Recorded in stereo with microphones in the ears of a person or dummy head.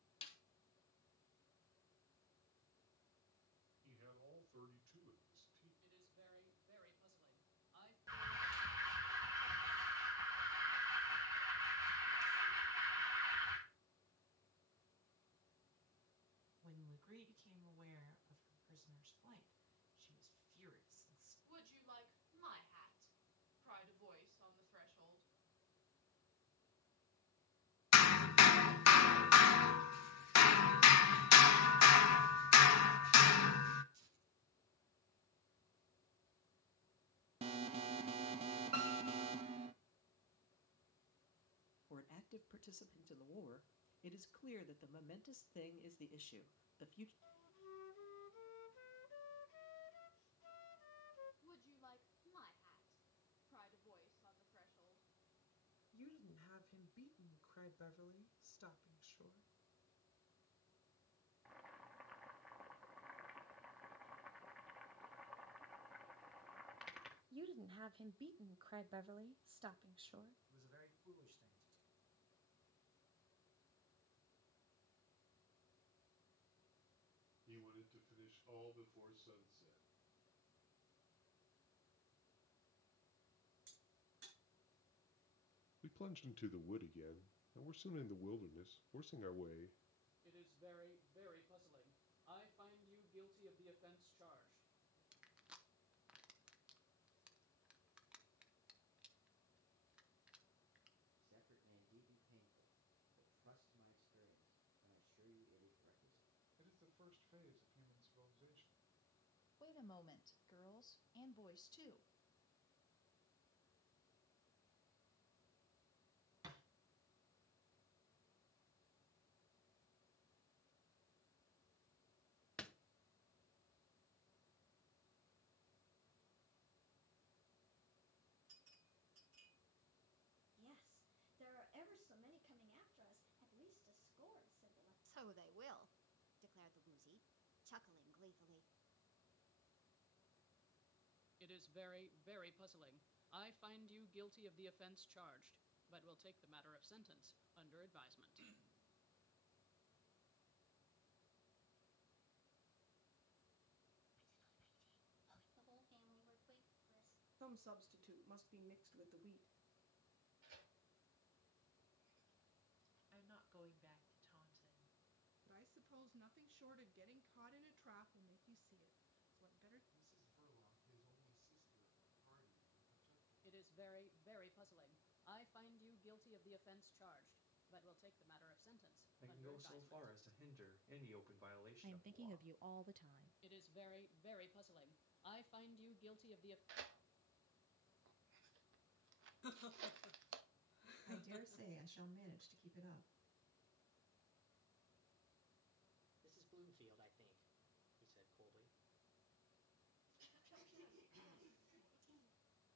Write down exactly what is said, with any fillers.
He had all thirty-two in his team. It is very, very puzzling. I think... When Legree became aware of her prisoner's flight, she was furious and s- Would you like my hat? Cried a voice on the threshold. For an active participant in the war, it is clear that the momentous thing is the issue, the future. Would you like my hat? Cried a voice on the threshold. You didn't have him beaten, cried Beverly, stopping short. You didn't have him beaten, cried Beverly, stopping short. It was a very foolish thing to do. He wanted to finish all before sunset. We plunged into the wood again, and were soon in the wilderness, forcing our way. It is very, very puzzling. I find you guilty of the offense charged. This effort may indeed be painful, but trust my experience when I assure you it is requisite. It is the first phase of human civilization. Wait a moment, girls, and boys too. Yes, there are ever so many coming after us, at least a score, said the left. So they will, declared the Woozy, chuckling gleefully. It is very, very puzzling. I find you guilty of the offense charged, but will take the matter of sentence under advisement. The whole family were quite brisk. Some substitute must be mixed with the wheat. I'm not going back to Taunton. But I suppose nothing short of getting caught in a trap will make you see it. So I'd better... Missus Verloc, his only sister, guardian, and protector. It is very, very puzzling. I find you guilty of the offense charged, but will take the matter of sentence I can go so far as to hinder any open violation I'm of thinking law. Of you all the time. It is very, very puzzling. I find you guilty of the... I dare say I shall manage to keep it up. This is Bloomfield, I think, he said coldly.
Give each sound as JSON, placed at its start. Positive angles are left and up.
{"t": 0.2, "sound": "a snare drum", "side_deg": 25, "distance_m": 1.3}
{"t": 3.8, "sound": "a man speaking", "side_deg": -75, "distance_m": 6.0}
{"t": 5.8, "sound": "a woman speaking", "side_deg": -75, "distance_m": 5.0}
{"t": 8.1, "sound": "an alarm", "side_deg": -20, "distance_m": 2.0}
{"t": 16.6, "sound": "a woman speaking", "side_deg": -85, "distance_m": 7.5}
{"t": 21.4, "sound": "a woman speaking", "side_deg": -80, "distance_m": 6.0}
{"t": 27.9, "sound": "hammering", "side_deg": 80, "distance_m": 0.8}
{"t": 33.9, "sound": "tearing paper", "side_deg": -85, "distance_m": 7.5}
{"t": 37.4, "sound": "an alarm", "side_deg": -30, "distance_m": 0.5}
{"t": 38.7, "sound": "a piano", "side_deg": -50, "distance_m": 3.5}
{"t": 41.9, "sound": "a man speaking", "side_deg": 40, "distance_m": 1.1}
{"t": 47.2, "sound": "a flute", "side_deg": 70, "distance_m": 0.6}
{"t": 51.4, "sound": "a woman speaking", "side_deg": 15, "distance_m": 1.9}
{"t": 55.9, "sound": "a woman speaking", "side_deg": 75, "distance_m": 1.2}
{"t": 61.5, "sound": "boiling", "side_deg": -5, "distance_m": 1.4}
{"t": 67.3, "sound": "a woman speaking", "side_deg": -30, "distance_m": 0.9}
{"t": 70.5, "sound": "a man speaking", "side_deg": -80, "distance_m": 6.0}
{"t": 77.5, "sound": "a man speaking", "side_deg": -35, "distance_m": 3.0}
{"t": 83.7, "sound": "a crack", "side_deg": -75, "distance_m": 6.5}
{"t": 85.8, "sound": "a man speaking", "side_deg": 30, "distance_m": 0.6}
{"t": 90.2, "sound": "a woman speaking", "side_deg": -30, "distance_m": 3.0}
{"t": 95.1, "sound": "crushing", "side_deg": -5, "distance_m": 0.8}
{"t": 101.2, "sound": "a man speaking", "side_deg": -75, "distance_m": 2.5}
{"t": 106.6, "sound": "a man speaking", "side_deg": -35, "distance_m": 3.5}
{"t": 109.6, "sound": "a woman speaking", "side_deg": 20, "distance_m": 1.2}
{"t": 116.4, "sound": "a thud", "side_deg": -25, "distance_m": 2.0}
{"t": 122.6, "sound": "a door slam", "side_deg": 5, "distance_m": 0.9}
{"t": 128.5, "sound": "a clink", "side_deg": -90, "distance_m": 8.0}
{"t": 130.6, "sound": "a woman speaking", "side_deg": -40, "distance_m": 3.0}
{"t": 135.1, "sound": "a woman speaking", "side_deg": -60, "distance_m": 0.8}
{"t": 141.4, "sound": "a woman speaking", "side_deg": -5, "distance_m": 0.8}
{"t": 148.4, "sound": "throat clearing", "side_deg": -60, "distance_m": 2.0}
{"t": 154.2, "sound": "whispering", "side_deg": 0, "distance_m": 0.7}
{"t": 155.6, "sound": "a woman speaking", "side_deg": -25, "distance_m": 3.5}
{"t": 157.4, "sound": "a woman speaking", "side_deg": -50, "distance_m": 1.7}
{"t": 160.4, "sound": "tearing paper", "side_deg": -70, "distance_m": 9.0}
{"t": 163.1, "sound": "a woman speaking", "side_deg": -10, "distance_m": 2.5}
{"t": 165.5, "sound": "a woman speaking", "side_deg": -55, "distance_m": 1.1}
{"t": 169.9, "sound": "a man speaking", "side_deg": -65, "distance_m": 6.5}
{"t": 173.4, "sound": "a woman speaking", "side_deg": 15, "distance_m": 1.0}
{"t": 179.2, "sound": "a man speaking", "side_deg": -20, "distance_m": 2.5}
{"t": 181.8, "sound": "a woman speaking", "side_deg": -45, "distance_m": 0.7}
{"t": 183.4, "sound": "a woman speaking", "side_deg": 30, "distance_m": 1.1}
{"t": 186.7, "sound": "tearing paper", "side_deg": -70, "distance_m": 0.9}
{"t": 189.4, "sound": "laughter", "side_deg": 55, "distance_m": 1.3}
{"t": 191.1, "sound": "a woman speaking", "side_deg": -70, "distance_m": 8.0}
{"t": 196.2, "sound": "a man speaking", "side_deg": -25, "distance_m": 2.5}
{"t": 200.1, "sound": "throat clearing", "side_deg": -85, "distance_m": 8.0}